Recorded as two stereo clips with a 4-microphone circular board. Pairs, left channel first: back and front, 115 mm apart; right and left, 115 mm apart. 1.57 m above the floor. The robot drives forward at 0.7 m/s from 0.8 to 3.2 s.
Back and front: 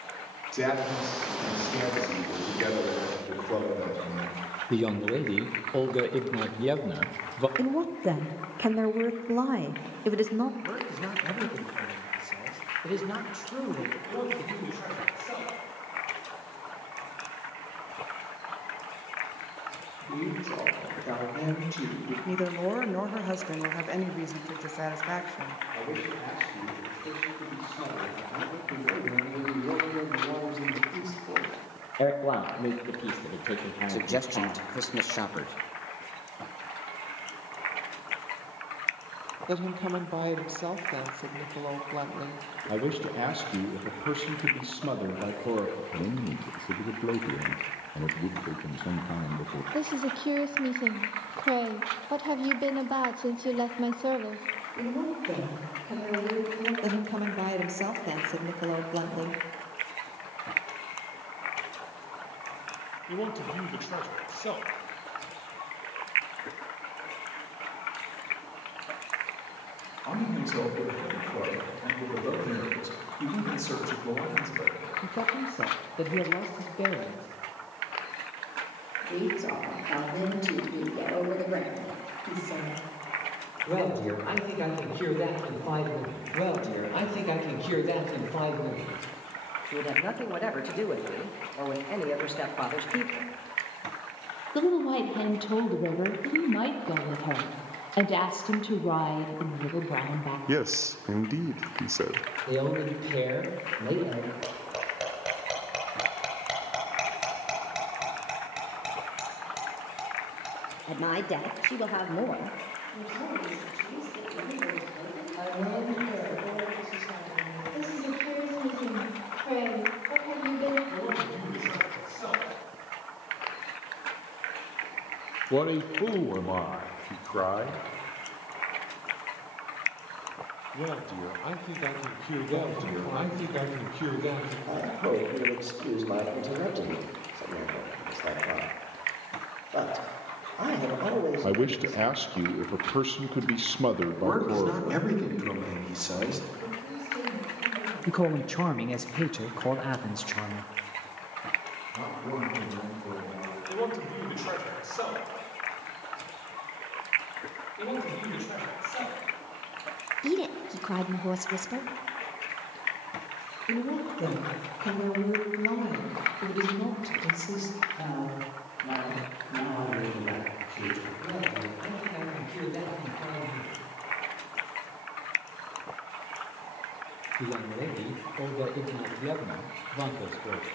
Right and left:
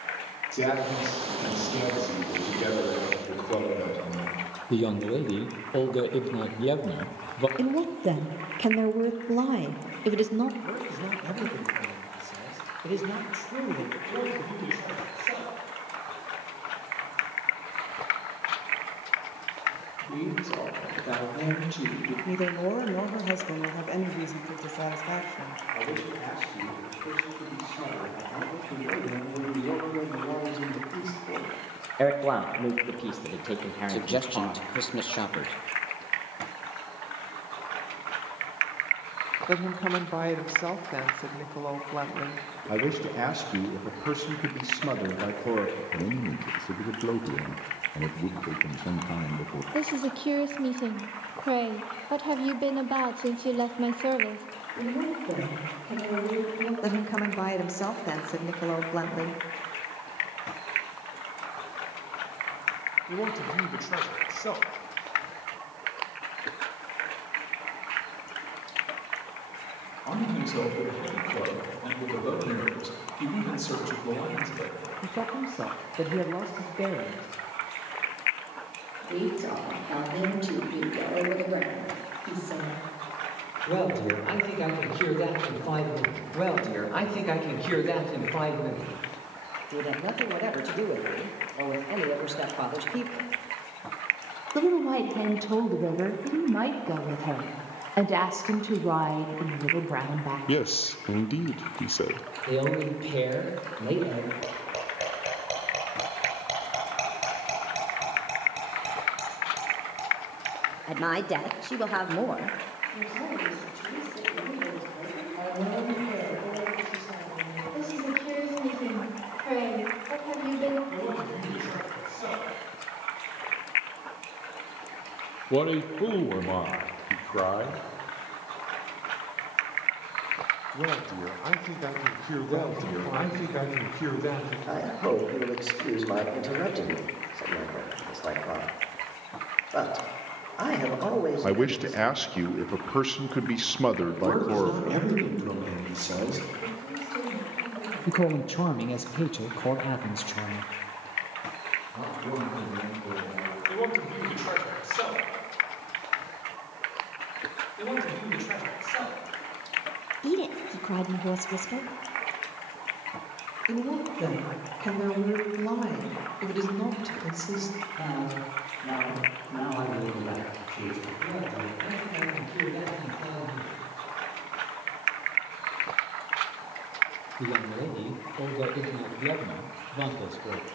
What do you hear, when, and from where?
0.5 s a man speaking: 95° right, 3.5 m; by 4.4 s 120° right, 4 m
4.7 s a man speaking: 80° right, 0.8 m
7.6 s a woman speaking: 70° left, 0.8 m
10.6 s a man speaking: 85° left, 1.5 m
14.0 s a man speaking: 115° left, 8.5 m
20.0 s a woman speaking: 115° right, 3.5 m
22.2 s a woman speaking: 90° right, 1.2 m
25.7 s a man speaking: 135° right, 4.5 m
28.3 s a man speaking: 40° right, 3 m
32.0 s a man speaking: 175° left, 1.0 m
33.9 s a man speaking: 125° right, 0.7 m
39.5 s a woman speaking: 15° left, 0.8 m
42.7 s a man speaking: 30° left, 1.1 m
45.9 s a man speaking: 140° right, 0.6 m
49.7 s a woman speaking: 45° left, 0.5 m
54.8 s a woman speaking: 70° left, 2.5 m
56.8 s a woman speaking: 25° right, 1.4 m
63.1 s a man speaking: 150° right, 1.3 m
70.0 s a man speaking: 115° right, 3.5 m
75.0 s a man speaking: 160° left, 0.9 m
79.0 s a woman speaking: 120° left, 4 m
83.7 s a man speaking: 110° right, 4 m
86.3 s a man speaking: 170° right, 2.5 m
89.7 s a man speaking: 105° left, 1.7 m
94.5 s a woman speaking: 150° left, 1.0 m
100.5 s a man speaking: 65° right, 0.5 m
102.5 s a man speaking: 50° left, 2 m
104.4 s cutlery clinking: 85° left, 5 m
110.9 s a woman speaking: straight behind, 0.6 m
112.9 s a woman speaking: 170° right, 4 m
115.4 s a woman speaking: 130° left, 8.5 m
117.7 s a woman speaking: 175° right, 7 m
120.9 s a man speaking: 130° left, 9.5 m
125.5 s a man speaking: 125° right, 1.1 m
130.7 s a man speaking: 145° left, 1.1 m
132.5 s a man speaking: 30° right, 1.5 m
134.7 s a man speaking: straight ahead, 1.8 m
141.4 s a man speaking: straight ahead, 0.8 m
144.2 s a man speaking: 85° left, 3 m
146.6 s a woman speaking: 170° left, 8 m
148.1 s a man speaking: 95° right, 0.7 m
151.9 s a man speaking: 130° left, 7 m
153.7 s a man speaking: 125° right, 4.5 m
157.8 s a man speaking: straight behind, 5 m
160.2 s a woman speaking: 85° right, 1.0 m
163.7 s a woman speaking: straight behind, 3 m
168.0 s a man speaking: 150° right, 8.5 m
171.2 s a man speaking: 95° left, 5 m
177.4 s a man speaking: 70° left, 1.2 m